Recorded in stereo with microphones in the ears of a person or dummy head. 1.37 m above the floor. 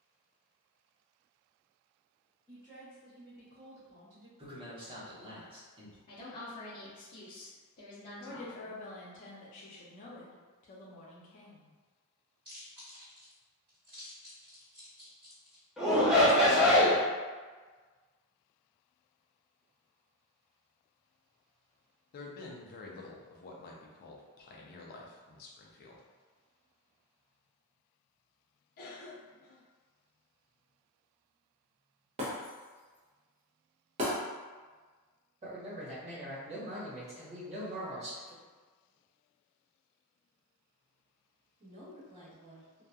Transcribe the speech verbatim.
Who can remember sound at last? In I don't offer any excuse. There is none to offer. Nor did Arabella intend that she should know it till the morning came. There had been very little of what might be called pioneer life in Springfield. But remember that men erect no monuments and leave no marls. No, replied the boy.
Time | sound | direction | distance
2.5 | a woman speaking | 10° left (ahead or behind) | 1.4 m
4.4 | a man speaking | 25° right (ahead or behind) | 1.0 m
6.1 | a woman speaking | 45° left (ahead or behind) | 0.7 m
8.2 | a woman speaking | 40° left (ahead or behind) | 0.6 m
12.4 | chewing | 5° right (ahead or behind) | 1.8 m
15.8 | a shout | centre (ahead or behind) | 1.2 m
22.1 | a man speaking | 45° left (ahead or behind) | 0.5 m
28.8 | a cough | 50° left (ahead or behind) | 0.6 m
32.2 | breaking glass | 30° right (ahead or behind) | 0.7 m
35.4 | a man speaking | 30° right (ahead or behind) | 1.1 m
41.6 | a woman speaking | 40° right (ahead or behind) | 0.7 m